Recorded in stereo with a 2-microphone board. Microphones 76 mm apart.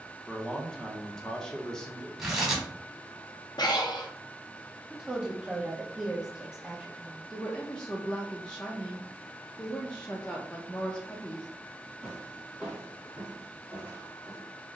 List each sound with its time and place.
0.3 s a man speaking: 5° left (ahead or behind), 0.8 m
2.2 s tearing paper: 5° right (ahead or behind), 1.5 m
3.6 s breathing: 65° left (ahead or behind), 0.6 m
4.9 s a woman speaking: 10° right (ahead or behind), 0.9 m
7.3 s a woman speaking: 15° left (ahead or behind), 0.5 m
12.0 s footsteps: 10° right (ahead or behind), 1.1 m; by 14.4 s 25° right (ahead or behind), 2.5 m